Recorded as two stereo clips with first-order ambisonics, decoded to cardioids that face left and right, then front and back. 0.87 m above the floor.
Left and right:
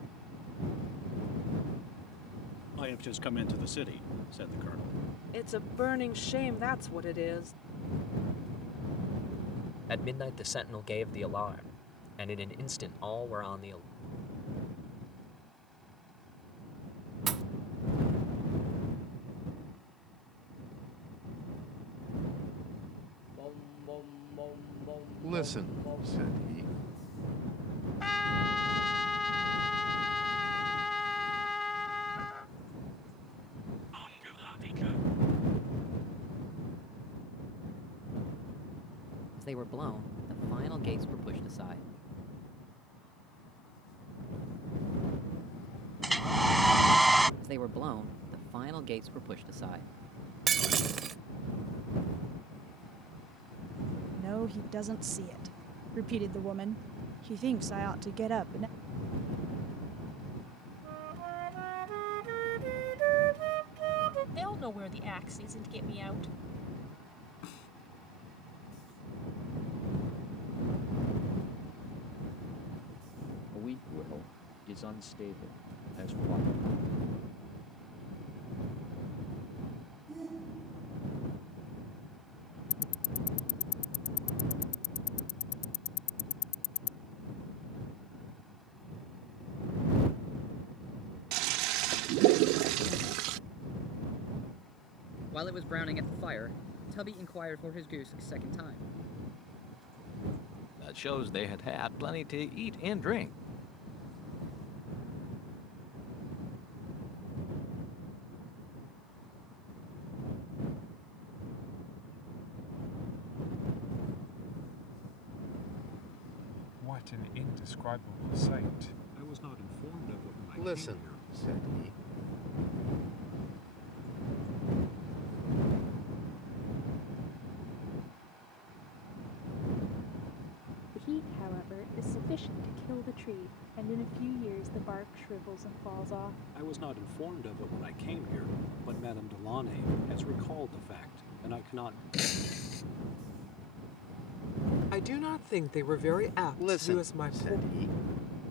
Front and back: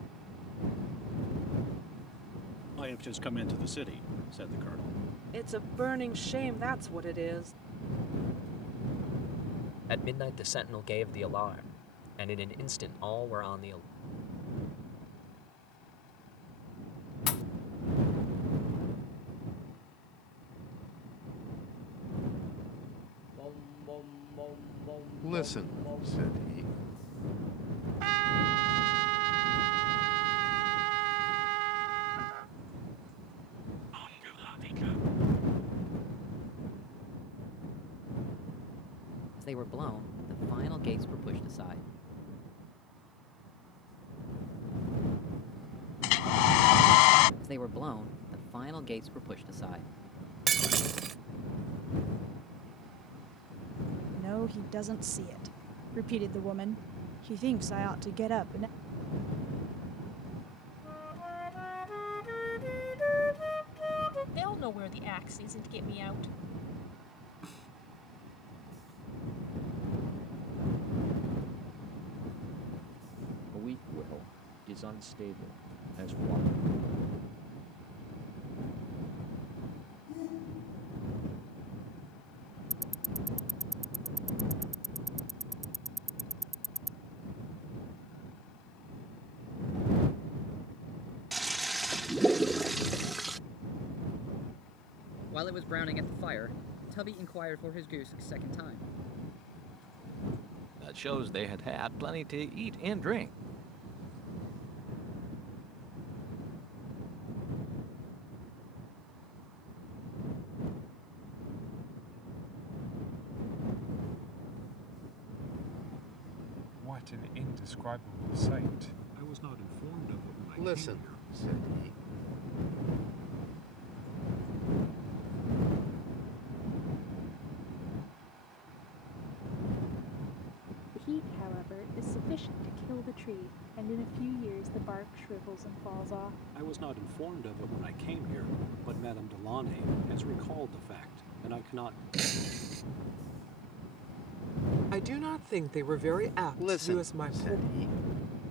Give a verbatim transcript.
I have just come into the city, said the colonel. It's a burning shame, that's what it is. At midnight, the sentinel gave the alarm, and in an instant all were on the alert. Listen, said he. As they were blown, the final gates were pushed aside. As they were blown, the final gates were pushed aside. No, he doesn't see it, repeated the woman. He thinks I ought to get up and... They'll know where the axe is and get me out. A weak will is unstable as water. While it was browning at the fire, Tubby inquired for his goose a second time. That shows they had had plenty to eat and drink. What an indescribable sight. I was not informed of it when I Listen, came here. Said he. The heat, however, is sufficient to kill the tree, and in a few years the bark shrivels and falls off. I was not informed of it when I came here, but Madame Delaunay has recalled the fact, and I cannot... I do not think they were very apt Listen, to do as my said he.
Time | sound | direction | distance
2.8 | a man speaking | 85° left | ?
5.3 | a woman speaking | 115° left | ?
9.9 | a man speaking | 20° left | ?
17.3 | a pop | 30° right | ?
23.4 | singing | 55° left | ?
25.2 | a man speaking | 50° right | ?
28.0 | a trumpet | 170° left | ?
33.9 | whispering | 165° right | ?
39.4 | a man speaking | 20° left | ?
46.0 | a hair dryer | 5° right | ?
47.4 | a man speaking | 85° right | ?
50.5 | breaking glass | 135° right | ?
54.2 | a woman speaking | 145° right | ?
60.8 | a flute | 85° right | ?
64.3 | a woman speaking | 5° left | ?
67.4 | a snare drum | 90° left | ?
73.5 | a man speaking | 140° left | ?
80.1 | a shout | 15° right | ?
82.7 | ticking | 95° left | ?
91.3 | a toilet flushing | 95° right | ?
95.3 | a man speaking | 20° left | ?
100.8 | a man speaking | 125° left | ?
116.8 | a man speaking | 105° left | ?
119.2 | a man speaking | 165° left | ?
120.6 | a man speaking | 175° right | ?
130.9 | a woman speaking | 50° left | ?
136.6 | a man speaking | 140° left | ?
142.1 | breaking glass | 130° left | ?
144.9 | a woman speaking | 120° left | ?
146.6 | a man speaking | 60° left | ?